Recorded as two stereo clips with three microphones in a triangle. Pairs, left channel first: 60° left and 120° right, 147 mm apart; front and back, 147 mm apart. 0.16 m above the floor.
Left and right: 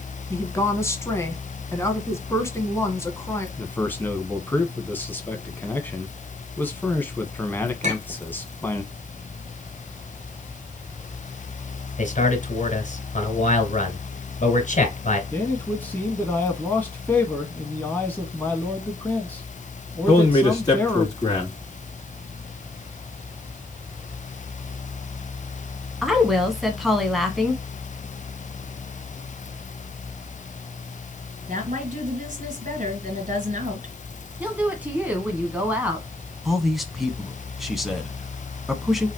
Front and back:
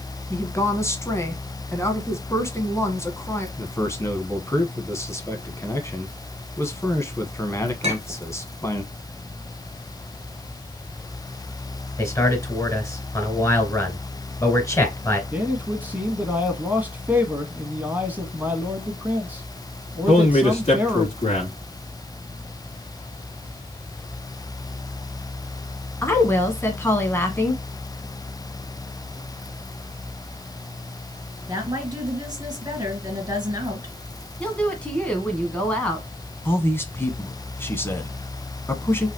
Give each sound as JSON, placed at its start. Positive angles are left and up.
{"t": 0.3, "sound": "a woman speaking", "azimuth_deg": 30, "distance_m": 1.2}
{"t": 3.6, "sound": "a man speaking", "azimuth_deg": 10, "distance_m": 1.0}
{"t": 7.8, "sound": "a clink", "azimuth_deg": -145, "distance_m": 1.2}
{"t": 12.0, "sound": "a man speaking", "azimuth_deg": 65, "distance_m": 2.5}
{"t": 15.3, "sound": "a man speaking", "azimuth_deg": 120, "distance_m": 1.2}
{"t": 20.1, "sound": "a man speaking", "azimuth_deg": 10, "distance_m": 2.0}
{"t": 26.0, "sound": "a woman speaking", "azimuth_deg": -35, "distance_m": 1.1}
{"t": 31.5, "sound": "a woman speaking", "azimuth_deg": -120, "distance_m": 2.5}
{"t": 34.4, "sound": "a woman speaking", "azimuth_deg": -60, "distance_m": 1.3}
{"t": 36.5, "sound": "a man speaking", "azimuth_deg": -35, "distance_m": 1.1}